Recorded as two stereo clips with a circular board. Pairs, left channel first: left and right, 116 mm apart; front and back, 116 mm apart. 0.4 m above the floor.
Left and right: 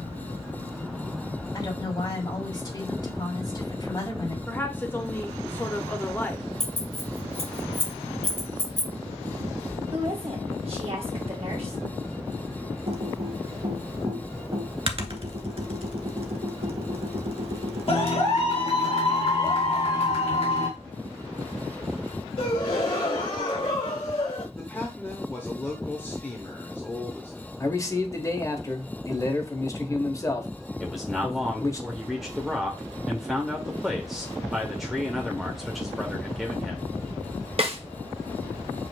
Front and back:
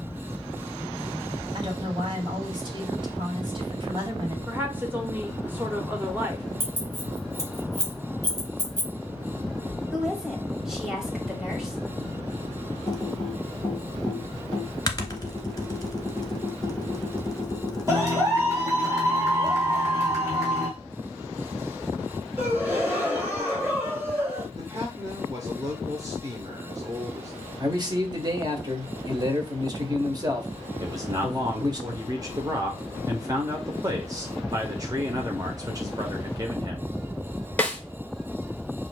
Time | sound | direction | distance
1.5 | a woman speaking | 140° left | 3 m
4.5 | a woman speaking | 140° left | 1.0 m
6.6 | keys jangling | 120° left | 3 m
9.9 | a woman speaking | 95° right | 1.7 m
12.9 | typing on a keyboard | 55° right | 1.1 m
17.9 | a clap | 120° left | 2.5 m
22.4 | a gasp | 115° left | 2 m
24.6 | a man speaking | 150° left | 0.9 m
27.6 | a man speaking | 145° left | 1.1 m
30.8 | a man speaking | 175° right | 0.9 m
37.6 | a snare drum | 75° right | 0.9 m